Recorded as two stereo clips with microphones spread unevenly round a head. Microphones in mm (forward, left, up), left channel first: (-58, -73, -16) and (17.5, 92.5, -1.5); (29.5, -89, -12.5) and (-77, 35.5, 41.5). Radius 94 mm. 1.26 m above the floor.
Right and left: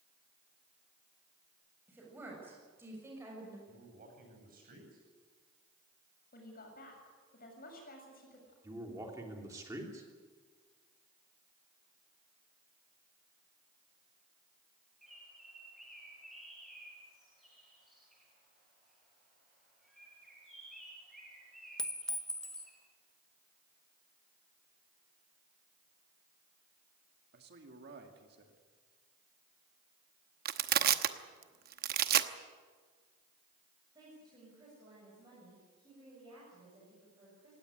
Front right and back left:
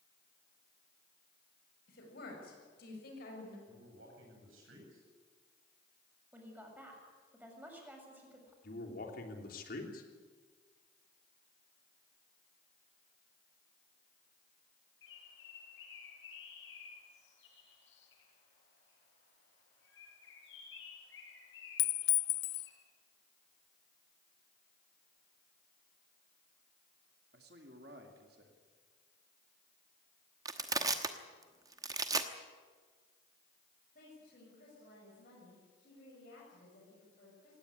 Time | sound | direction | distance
1.9 | a woman speaking | 15° right | 7 m
3.7 | a man speaking | 105° left | 9.5 m
6.3 | a woman speaking | 150° right | 7 m
8.6 | a man speaking | 10° right | 3 m
15.0 | a bird | 25° right | 6.5 m
21.8 | a clink | 30° right | 0.9 m
27.3 | a man speaking | 95° left | 2 m
30.4 | crushing | 75° left | 1.0 m
34.0 | a woman speaking | 5° right | 7.5 m